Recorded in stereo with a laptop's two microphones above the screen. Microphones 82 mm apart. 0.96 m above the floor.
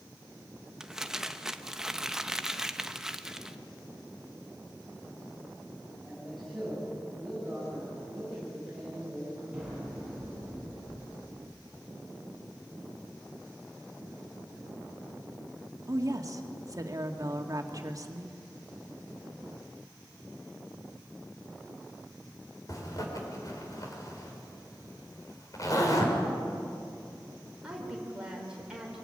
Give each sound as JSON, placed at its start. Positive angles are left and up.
{"t": 0.8, "sound": "crumpling", "side_deg": -5, "distance_m": 0.6}
{"t": 6.0, "sound": "a man speaking", "side_deg": 5, "distance_m": 6.5}
{"t": 9.5, "sound": "an explosion", "side_deg": -10, "distance_m": 6.5}
{"t": 15.9, "sound": "a woman speaking", "side_deg": -45, "distance_m": 2.0}
{"t": 22.7, "sound": "a zipper", "side_deg": 45, "distance_m": 4.0}
{"t": 27.6, "sound": "a woman speaking", "side_deg": -10, "distance_m": 4.0}